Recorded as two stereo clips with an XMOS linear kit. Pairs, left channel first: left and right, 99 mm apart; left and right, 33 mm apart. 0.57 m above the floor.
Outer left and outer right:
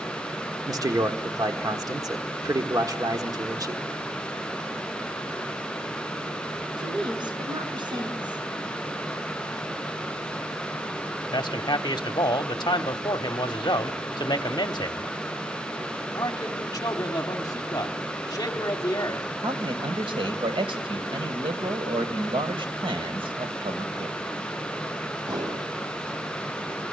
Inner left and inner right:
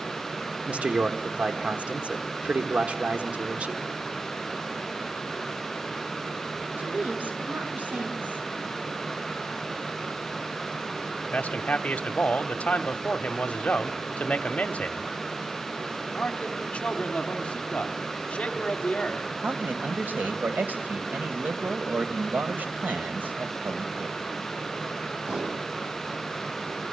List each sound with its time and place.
0.7 s a man speaking: 40° right (ahead or behind), 1.4 m
6.8 s a woman speaking: 55° right (ahead or behind), 5 m
11.3 s a man speaking: 50° left (ahead or behind), 1.1 m
16.1 s a man speaking: 40° left (ahead or behind), 1.6 m
19.4 s a man speaking: 65° right (ahead or behind), 3 m
25.3 s a whoosh: 45° right (ahead or behind), 7.5 m